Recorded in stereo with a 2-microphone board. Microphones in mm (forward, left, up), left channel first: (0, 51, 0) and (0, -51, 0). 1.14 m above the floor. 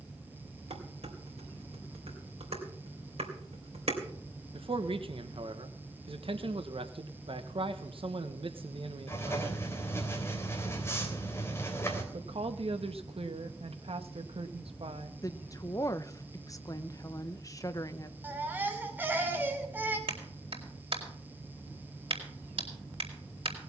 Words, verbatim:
Before reaching him, however, his attention was arrested by a cry from someone in the midst of the enemy. But called the others clearer and passed their curtains by. The dwarf! Exclaimed Helen, shuddering at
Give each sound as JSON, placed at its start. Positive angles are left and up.
{"t": 0.7, "sound": "dishes clattering", "side_deg": -80, "distance_m": 3.0}
{"t": 4.5, "sound": "a man speaking", "side_deg": -60, "distance_m": 1.2}
{"t": 9.1, "sound": "writing", "side_deg": 25, "distance_m": 3.0}
{"t": 12.1, "sound": "a woman speaking", "side_deg": -70, "distance_m": 1.2}
{"t": 15.2, "sound": "a woman speaking", "side_deg": 35, "distance_m": 0.9}
{"t": 18.2, "sound": "a baby crying", "side_deg": -20, "distance_m": 2.5}
{"t": 20.1, "sound": "a clap", "side_deg": -70, "distance_m": 4.0}